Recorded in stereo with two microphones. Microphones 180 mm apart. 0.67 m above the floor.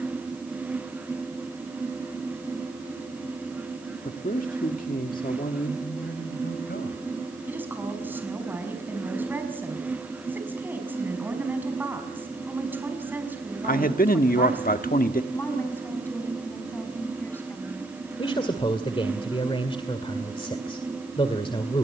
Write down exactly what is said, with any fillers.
The first two kings I want to know. It is called Snow White and Rose Red Soap. Six cakes in an ornamental box. Only twenty cents for the I had been in New York about twenty days. My legs won't do anything without being here somewhere. We shall suppose the game to be arranged for a party of six, though there is no rule.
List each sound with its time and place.
4.0 s a man speaking: 50° left (ahead or behind), 1.7 m
5.8 s a man speaking: 70° left (ahead or behind), 3.5 m
7.5 s a woman speaking: 10° right (ahead or behind), 5.5 m
13.6 s a man speaking: 55° left (ahead or behind), 1.1 m
15.3 s a woman speaking: 10° left (ahead or behind), 6 m
18.2 s a man speaking: 30° left (ahead or behind), 2.0 m